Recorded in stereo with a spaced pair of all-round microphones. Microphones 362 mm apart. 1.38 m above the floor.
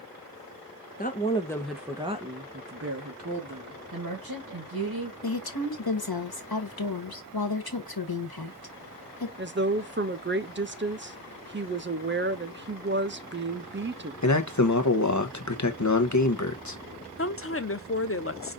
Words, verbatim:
Not one of them had forgotten what the bear had told them. The merchant and Beauty. They had turned themselves out of doors while their trunks were being packed. And as though from a great distance, he was aware that he was being beaten. Enact the model law to protect non-game birds. Sometime before they left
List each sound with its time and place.
1.0 s a woman speaking: 25° left (ahead or behind), 1.0 m; by 3.8 s 60° right (ahead or behind), 1.5 m
3.9 s a woman speaking: 65° right (ahead or behind), 1.9 m
5.2 s a woman speaking: 80° left, 1.2 m
9.4 s a woman speaking: 30° right (ahead or behind), 0.6 m
14.2 s a man speaking: 50° left (ahead or behind), 0.8 m
17.2 s a woman speaking: 40° left (ahead or behind), 0.6 m